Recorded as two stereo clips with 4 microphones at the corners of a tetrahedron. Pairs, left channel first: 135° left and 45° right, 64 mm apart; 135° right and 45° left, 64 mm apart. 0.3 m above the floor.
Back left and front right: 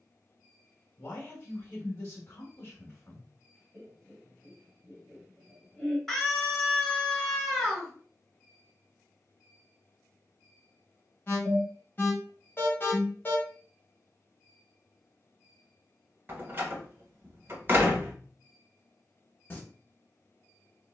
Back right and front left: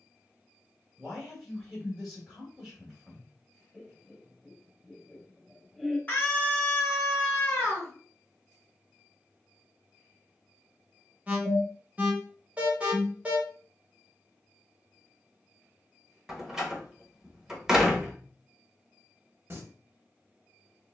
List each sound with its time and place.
1.0 s a man speaking: 120° left, 1.3 m
3.7 s laughter: 150° left, 1.2 m
6.1 s a scream: 140° right, 1.0 m
11.3 s an alarm: 100° left, 0.7 m
16.3 s a door slam: 35° right, 0.7 m
19.5 s singing: 85° left, 0.7 m